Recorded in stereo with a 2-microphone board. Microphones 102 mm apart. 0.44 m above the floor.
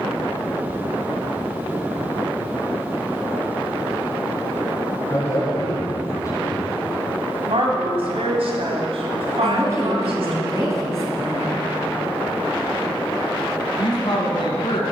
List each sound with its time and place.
5.1 s a man speaking: 25° left (ahead or behind), 4 m; by 6.7 s 35° left (ahead or behind), 4.5 m
7.5 s a woman speaking: 70° right (ahead or behind), 2.5 m
9.4 s a woman speaking: 30° right (ahead or behind), 4 m
13.8 s a woman speaking: 55° left (ahead or behind), 3.5 m